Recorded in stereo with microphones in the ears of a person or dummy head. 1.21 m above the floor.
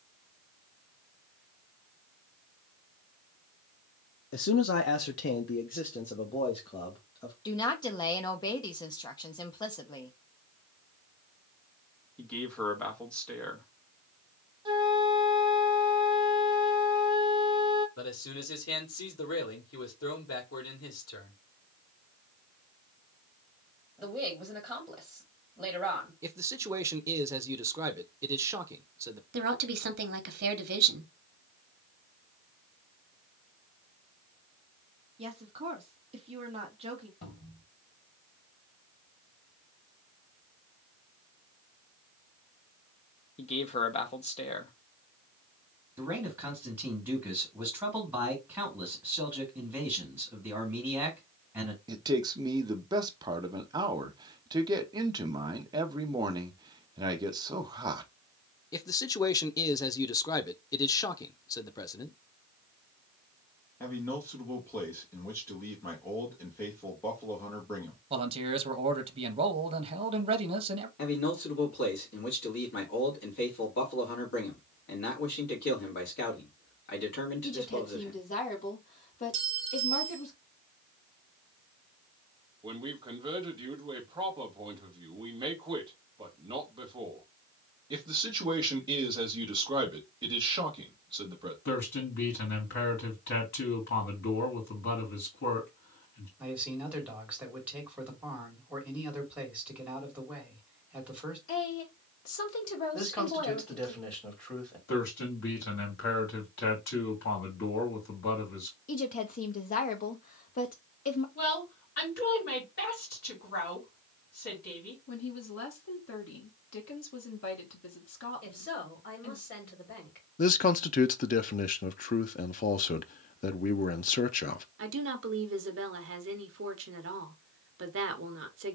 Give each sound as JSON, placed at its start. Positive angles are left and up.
{"t": 4.3, "sound": "a man speaking", "side_deg": 60, "distance_m": 0.6}
{"t": 7.5, "sound": "a woman speaking", "side_deg": 20, "distance_m": 0.9}
{"t": 12.2, "sound": "a man speaking", "side_deg": 5, "distance_m": 1.4}
{"t": 14.7, "sound": "a flute", "side_deg": -25, "distance_m": 0.7}
{"t": 18.0, "sound": "a man speaking", "side_deg": 75, "distance_m": 2.0}
{"t": 24.0, "sound": "a woman speaking", "side_deg": -5, "distance_m": 2.5}
{"t": 26.2, "sound": "a man speaking", "side_deg": -20, "distance_m": 0.5}
{"t": 29.3, "sound": "a woman speaking", "side_deg": -60, "distance_m": 0.9}
{"t": 35.2, "sound": "a woman speaking", "side_deg": -30, "distance_m": 1.5}
{"t": 37.2, "sound": "a cupboard door", "side_deg": 45, "distance_m": 2.5}
{"t": 43.4, "sound": "a man speaking", "side_deg": 30, "distance_m": 0.9}
{"t": 46.0, "sound": "a man speaking", "side_deg": -10, "distance_m": 2.5}
{"t": 51.9, "sound": "a man speaking", "side_deg": -30, "distance_m": 0.7}
{"t": 58.7, "sound": "a man speaking", "side_deg": 15, "distance_m": 0.6}
{"t": 63.8, "sound": "a man speaking", "side_deg": 10, "distance_m": 1.6}
{"t": 68.1, "sound": "a man speaking", "side_deg": -35, "distance_m": 0.7}
{"t": 71.0, "sound": "a man speaking", "side_deg": 55, "distance_m": 2.0}
{"t": 77.4, "sound": "a woman speaking", "side_deg": 40, "distance_m": 2.0}
{"t": 79.3, "sound": "a clink", "side_deg": -35, "distance_m": 0.8}
{"t": 82.6, "sound": "a man speaking", "side_deg": -25, "distance_m": 1.6}
{"t": 87.9, "sound": "a man speaking", "side_deg": -20, "distance_m": 1.6}
{"t": 91.7, "sound": "a man speaking", "side_deg": 50, "distance_m": 3.0}
{"t": 96.4, "sound": "a man speaking", "side_deg": -5, "distance_m": 2.0}
{"t": 101.5, "sound": "a woman speaking", "side_deg": 85, "distance_m": 1.5}
{"t": 102.9, "sound": "a man speaking", "side_deg": 5, "distance_m": 2.5}
{"t": 104.9, "sound": "a man speaking", "side_deg": 60, "distance_m": 2.5}
{"t": 108.9, "sound": "a woman speaking", "side_deg": 40, "distance_m": 0.9}
{"t": 111.3, "sound": "a woman speaking", "side_deg": 55, "distance_m": 3.0}
{"t": 115.1, "sound": "a woman speaking", "side_deg": 60, "distance_m": 1.5}
{"t": 118.4, "sound": "a woman speaking", "side_deg": 50, "distance_m": 3.0}
{"t": 120.4, "sound": "a man speaking", "side_deg": 35, "distance_m": 0.5}
{"t": 124.8, "sound": "a woman speaking", "side_deg": -65, "distance_m": 0.8}